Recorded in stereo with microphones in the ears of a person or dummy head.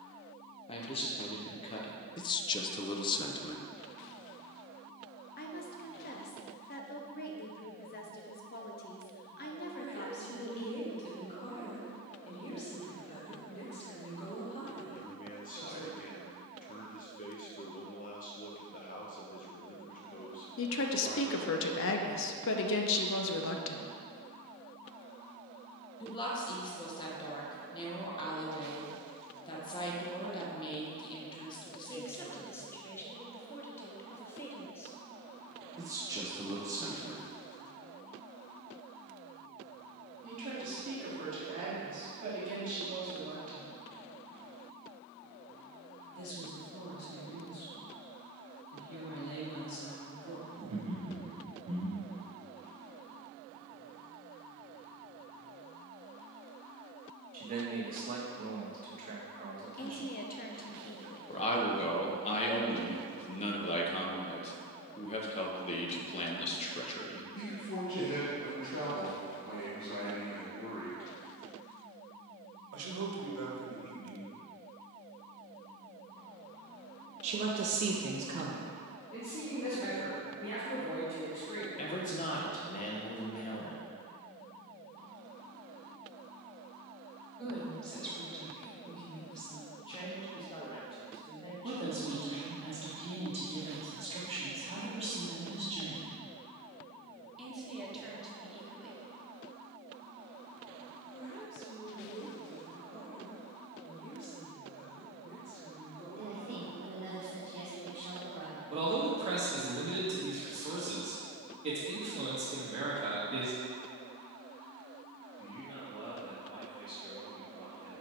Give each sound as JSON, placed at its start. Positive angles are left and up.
{"t": 0.7, "sound": "a man speaking", "side_deg": 25, "distance_m": 0.6}
{"t": 2.2, "sound": "a man speaking", "side_deg": 25, "distance_m": 0.5}
{"t": 5.4, "sound": "a woman speaking", "side_deg": 40, "distance_m": 0.5}
{"t": 9.8, "sound": "a woman speaking", "side_deg": 35, "distance_m": 1.7}
{"t": 14.9, "sound": "a man speaking", "side_deg": 40, "distance_m": 0.7}
{"t": 20.6, "sound": "a woman speaking", "side_deg": 65, "distance_m": 0.5}
{"t": 26.0, "sound": "a woman speaking", "side_deg": 25, "distance_m": 1.0}
{"t": 31.9, "sound": "a woman speaking", "side_deg": 15, "distance_m": 0.7}
{"t": 35.8, "sound": "a man speaking", "side_deg": -20, "distance_m": 0.9}
{"t": 40.2, "sound": "a woman speaking", "side_deg": -40, "distance_m": 1.6}
{"t": 46.1, "sound": "a woman speaking", "side_deg": 85, "distance_m": 1.9}
{"t": 50.5, "sound": "laughter", "side_deg": -35, "distance_m": 0.9}
{"t": 57.3, "sound": "a man speaking", "side_deg": -40, "distance_m": 1.0}
{"t": 59.8, "sound": "a woman speaking", "side_deg": 40, "distance_m": 0.5}
{"t": 61.3, "sound": "a man speaking", "side_deg": 40, "distance_m": 0.8}
{"t": 67.3, "sound": "a man speaking", "side_deg": 75, "distance_m": 1.7}
{"t": 72.7, "sound": "a man speaking", "side_deg": -85, "distance_m": 1.2}
{"t": 77.2, "sound": "a woman speaking", "side_deg": -40, "distance_m": 0.5}
{"t": 79.1, "sound": "a man speaking", "side_deg": 10, "distance_m": 1.7}
{"t": 81.8, "sound": "a man speaking", "side_deg": 35, "distance_m": 0.8}
{"t": 87.4, "sound": "a woman speaking", "side_deg": 5, "distance_m": 2.0}
{"t": 89.8, "sound": "a man speaking", "side_deg": 25, "distance_m": 1.1}
{"t": 91.6, "sound": "a woman speaking", "side_deg": -30, "distance_m": 1.6}
{"t": 97.4, "sound": "a woman speaking", "side_deg": 0, "distance_m": 1.5}
{"t": 101.1, "sound": "a woman speaking", "side_deg": 50, "distance_m": 1.6}
{"t": 106.2, "sound": "a woman speaking", "side_deg": -55, "distance_m": 1.4}
{"t": 108.7, "sound": "a man speaking", "side_deg": -35, "distance_m": 1.5}
{"t": 115.4, "sound": "a man speaking", "side_deg": 30, "distance_m": 1.9}